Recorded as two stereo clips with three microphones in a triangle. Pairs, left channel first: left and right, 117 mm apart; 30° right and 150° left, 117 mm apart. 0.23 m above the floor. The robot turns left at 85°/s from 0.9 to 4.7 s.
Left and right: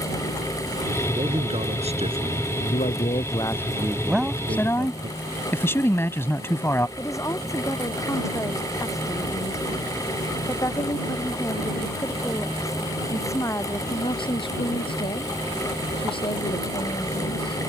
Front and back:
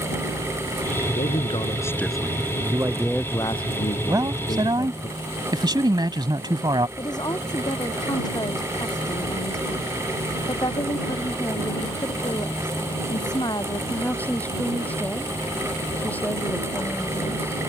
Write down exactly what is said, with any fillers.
Maybe Donald's different. You I did last week. Well, said I, if the shooting match is not too far out... It is altogether contrary to custom, but Beverly put her hand over the critical lips and smiled with the motion screen chair. She showed me the corner of the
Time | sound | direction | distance
1.1 | a man speaking | 35° right | ?
2.6 | a man speaking | 100° left | ?
4.1 | a man speaking | 165° right | ?
7.0 | a woman speaking | 25° left | ?
13.9 | a woman speaking | 45° left | ?